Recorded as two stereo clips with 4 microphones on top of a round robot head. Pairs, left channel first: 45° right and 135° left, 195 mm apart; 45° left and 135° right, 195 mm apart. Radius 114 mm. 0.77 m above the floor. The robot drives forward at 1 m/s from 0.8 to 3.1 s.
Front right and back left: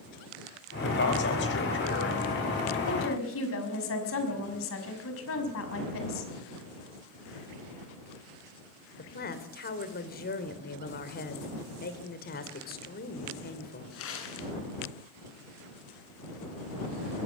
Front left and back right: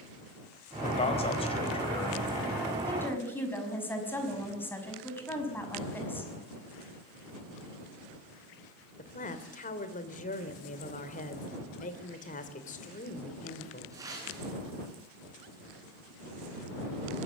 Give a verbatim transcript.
God sounds strange, Harry. Victor Hugo has said something on the subject which runs about like this. The plants towered luxuriantly above our heads, making the task extremely painful.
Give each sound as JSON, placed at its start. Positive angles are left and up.
{"t": 0.8, "sound": "a man speaking", "azimuth_deg": -15, "distance_m": 5.5}
{"t": 2.9, "sound": "a woman speaking", "azimuth_deg": -30, "distance_m": 6.0}
{"t": 9.0, "sound": "a woman speaking", "azimuth_deg": -5, "distance_m": 2.5}
{"t": 13.9, "sound": "a whoosh", "azimuth_deg": -60, "distance_m": 9.5}